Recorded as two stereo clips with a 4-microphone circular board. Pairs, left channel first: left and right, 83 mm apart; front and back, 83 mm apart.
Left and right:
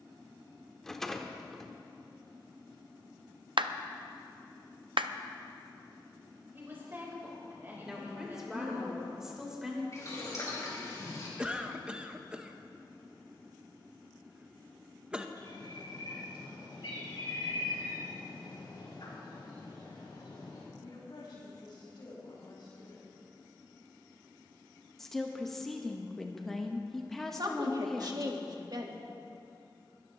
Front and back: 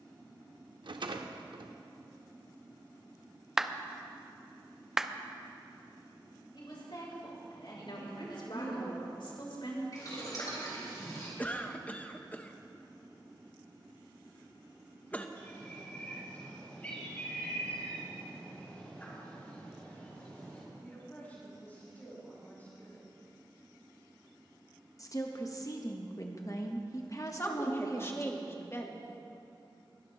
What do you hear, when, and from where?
0.8 s a rattle: 175° left, 0.8 m
3.6 s a clap: 95° right, 0.5 m
6.5 s a woman speaking: 25° right, 3.5 m
7.8 s a woman speaking: 5° right, 3.5 m
9.9 s boiling: 40° left, 4 m
11.4 s a cough: 30° right, 0.7 m
15.4 s a bird: 70° left, 4.5 m
20.8 s a woman speaking: 70° left, 5.5 m
25.0 s a woman speaking: 5° left, 0.9 m
27.3 s a woman speaking: 55° right, 1.3 m